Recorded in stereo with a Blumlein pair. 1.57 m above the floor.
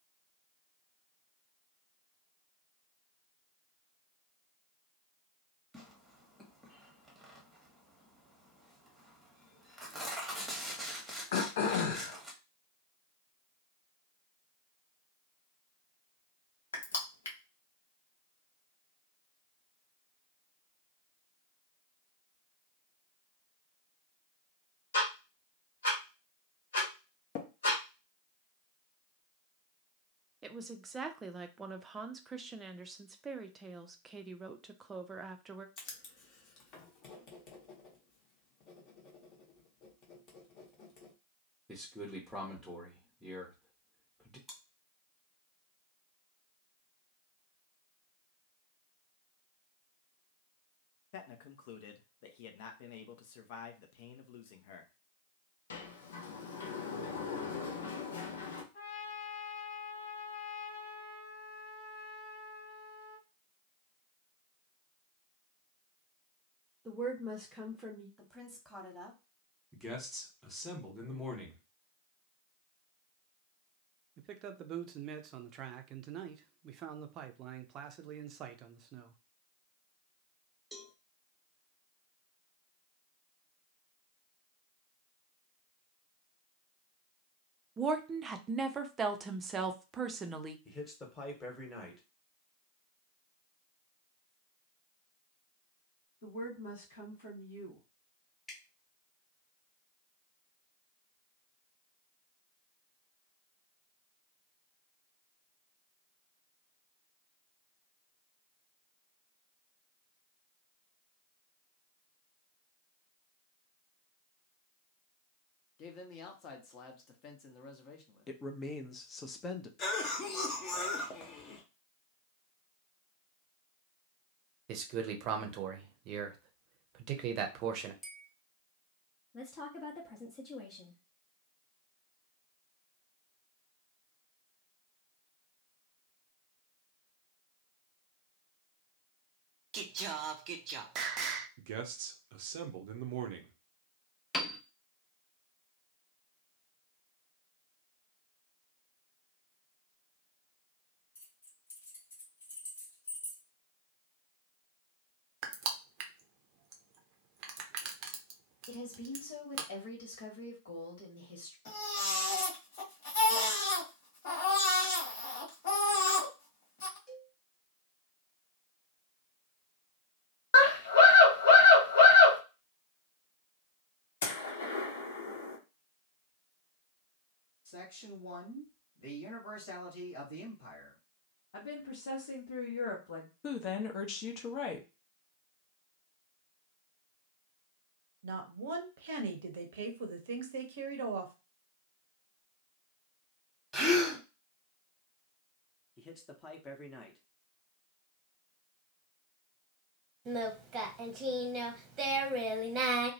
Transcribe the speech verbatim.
It was exactly like one of Hans Christian Andersen's fairy tales, Katie wrote to Clover afterward. This goodly promontory, the earth. Setna concluded that he had not been able to survive the pain of losing her. The word must come from you. The prince caught it up. The guests assembled in the morning. We picked up the boots and mitts on the track, and tonight we found the pipe lying placidly in sight on the snow. Wharton had never felt himself personally. He hits the pipe every night. The word must come from you. Gave them the outside slabs to fence in the reservation with. It remains suspended. This goodly promontory, the earth, particularly that portion. Let's talk about the present situation. Good job, good job. The guests assembled in the morning. It has been so with every discovery of gold in the history. Section one, the universality of the empire. I've been processing through Europe like... Who then urged you to write? Not one penny did they pay for the things they carried off. He hits the pipe every night. Mocha and Chino, they're really nice.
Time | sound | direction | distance
5.7 | tearing paper | 5° right | 1.0 m
11.3 | throat clearing | 55° left | 0.6 m
16.7 | crushing | 70° left | 0.8 m
24.9 | ticking | 70° left | 1.3 m
27.4 | tapping | 45° left | 0.8 m
30.4 | a woman speaking | 15° right | 0.6 m
35.8 | writing | 30° left | 1.0 m
41.7 | a man speaking | straight ahead | 0.9 m
44.5 | chewing | 5° left | 1.4 m
51.1 | a man speaking | 50° left | 0.7 m
55.7 | a sliding door | 65° left | 0.6 m
58.7 | a trumpet | 50° left | 1.3 m
66.8 | a woman speaking | 15° right | 0.7 m
68.2 | a woman speaking | 5° right | 1.2 m
69.7 | a man speaking | 5° right | 1.2 m
74.2 | a man speaking | 35° right | 0.5 m
80.7 | a cowbell | 5° right | 0.6 m
87.8 | a woman speaking | 20° right | 0.5 m
90.7 | a man speaking | 15° left | 1.2 m
96.2 | a woman speaking | 60° left | 1.5 m
98.5 | dripping | 10° left | 1.1 m
115.8 | a man speaking | 35° left | 0.9 m
118.3 | a man speaking | 20° left | 0.6 m
119.8 | a cough | 30° left | 1.0 m
124.7 | a man speaking | 40° right | 0.7 m
128.0 | a bell | 5° left | 0.7 m
129.3 | a woman speaking | 30° left | 0.8 m
139.7 | singing | 35° right | 0.5 m
141.6 | a man speaking | 50° right | 0.6 m
144.3 | a piano | 10° left | 0.5 m
151.2 | keys jangling | 70° left | 1.4 m
155.4 | crushing | 40° right | 0.6 m
158.7 | a woman speaking | 60° left | 1.3 m
161.7 | a baby crying | 55° left | 1.3 m
167.1 | a cowbell | 5° left | 1.4 m
170.5 | a scream | 65° left | 1.4 m
174.2 | a gunshot | 65° left | 1.1 m
177.7 | a man speaking | 60° left | 1.4 m
181.5 | a woman speaking | 60° left | 0.9 m
183.4 | a woman speaking | 40° left | 0.8 m
188.2 | a woman speaking | 60° right | 0.7 m
193.7 | a gasp | straight ahead | 1.2 m
196.0 | a man speaking | 20° left | 0.9 m
200.2 | singing | 30° right | 0.8 m